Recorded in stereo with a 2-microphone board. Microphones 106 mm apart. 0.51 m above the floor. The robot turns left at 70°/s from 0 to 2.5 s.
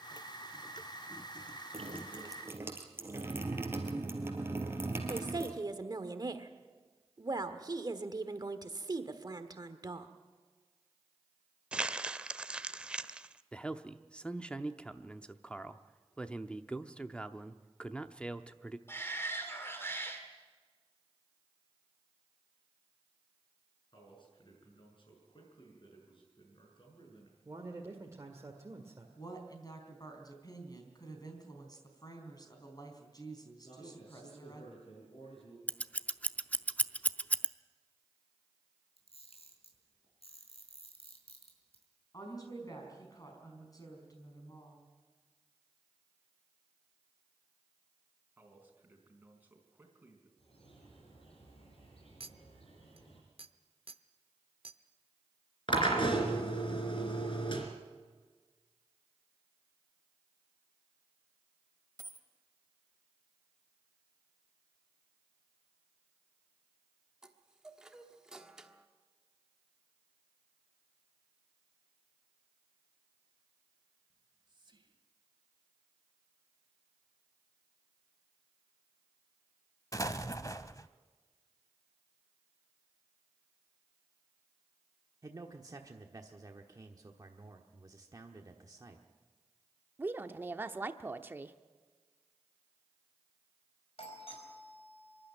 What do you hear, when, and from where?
1.7 s dripping: 105° right, 2.5 m; by 5.6 s 160° right, 2.5 m
5.1 s a woman speaking: 40° right (ahead or behind), 1.4 m
11.7 s crumpling: 10° right (ahead or behind), 0.5 m
13.5 s a man speaking: 10° left (ahead or behind), 0.7 m
18.9 s a shout: 25° left (ahead or behind), 1.5 m
23.9 s a man speaking: 50° left (ahead or behind), 7 m
27.4 s a man speaking: 30° right (ahead or behind), 1.9 m
29.2 s a woman speaking: 40° left (ahead or behind), 3.5 m
33.6 s a man speaking: 55° left (ahead or behind), 6.5 m
35.7 s scissors: 15° left (ahead or behind), 0.5 m
39.0 s a camera shutter: 70° left (ahead or behind), 4 m
42.1 s a woman speaking: 35° left (ahead or behind), 5.5 m
48.4 s a man speaking: 20° right (ahead or behind), 4 m
50.4 s a bird: 65° left (ahead or behind), 6.5 m
52.2 s a clink: 65° right (ahead or behind), 0.7 m
55.7 s a drill: 50° left (ahead or behind), 3 m
62.0 s a dropped coin: 40° right (ahead or behind), 1.1 m
67.2 s a chime: 5° right (ahead or behind), 1.2 m
74.1 s whispering: 45° right (ahead or behind), 2.5 m
79.9 s an explosion: 35° left (ahead or behind), 0.7 m
85.2 s a man speaking: 35° right (ahead or behind), 1.2 m
90.0 s a woman speaking: 20° right (ahead or behind), 0.8 m
94.0 s a doorbell: 65° left (ahead or behind), 4.5 m